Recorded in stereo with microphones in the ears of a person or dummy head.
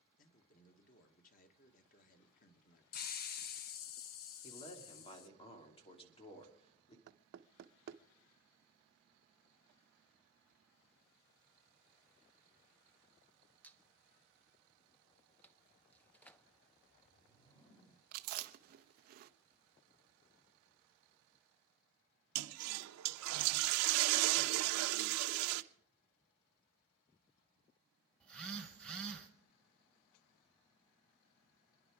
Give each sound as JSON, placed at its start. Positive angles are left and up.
{"t": 0.2, "sound": "a man speaking", "side_deg": 45, "distance_m": 1.5}
{"t": 2.9, "sound": "a hiss", "side_deg": 40, "distance_m": 0.6}
{"t": 4.4, "sound": "a man speaking", "side_deg": 25, "distance_m": 2.5}
{"t": 7.1, "sound": "knocking", "side_deg": -55, "distance_m": 0.7}
{"t": 13.6, "sound": "a squeak", "side_deg": 10, "distance_m": 0.6}
{"t": 16.8, "sound": "a whoosh", "side_deg": 35, "distance_m": 1.6}
{"t": 18.1, "sound": "chewing", "side_deg": -50, "distance_m": 0.8}
{"t": 22.4, "sound": "a toilet flushing", "side_deg": -85, "distance_m": 0.9}
{"t": 28.2, "sound": "a phone buzzing", "side_deg": 5, "distance_m": 1.0}